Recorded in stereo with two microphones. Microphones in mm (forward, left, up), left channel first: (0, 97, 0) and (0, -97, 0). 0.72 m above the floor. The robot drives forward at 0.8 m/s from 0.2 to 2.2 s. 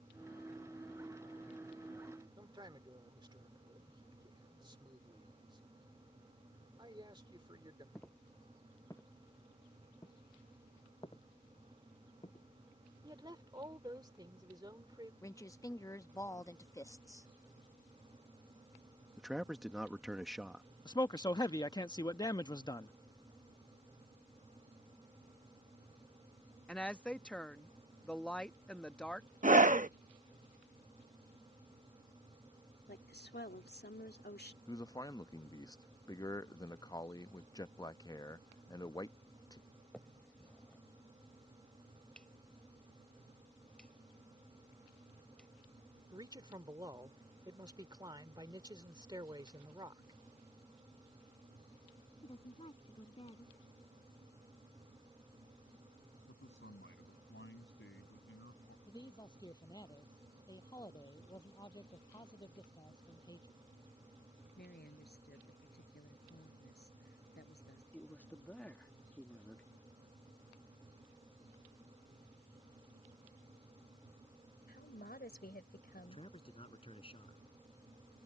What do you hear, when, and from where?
2.4 s a man speaking: 25° right (ahead or behind)
8.0 s footsteps: 5° left (ahead or behind); by 12.4 s 35° left (ahead or behind)
13.0 s a woman speaking: 20° right (ahead or behind)
15.2 s a woman speaking: 15° left (ahead or behind)
19.2 s a man speaking: 5° right (ahead or behind)
20.9 s a man speaking: 20° left (ahead or behind)
26.7 s a woman speaking: 5° left (ahead or behind)
29.4 s a scream: 40° right (ahead or behind)
32.9 s a woman speaking: 60° left (ahead or behind)
34.7 s a man speaking: 20° left (ahead or behind)
39.9 s a finger snap: 5° left (ahead or behind)
46.1 s a man speaking: 20° right (ahead or behind)
52.2 s a woman speaking: 30° left (ahead or behind)
56.3 s a man speaking: 80° left
58.9 s a man speaking: 20° left (ahead or behind)
64.6 s a woman speaking: 55° left (ahead or behind)
67.9 s a man speaking: 10° left (ahead or behind)
74.7 s a woman speaking: 55° left (ahead or behind)
76.0 s a man speaking: 30° left (ahead or behind)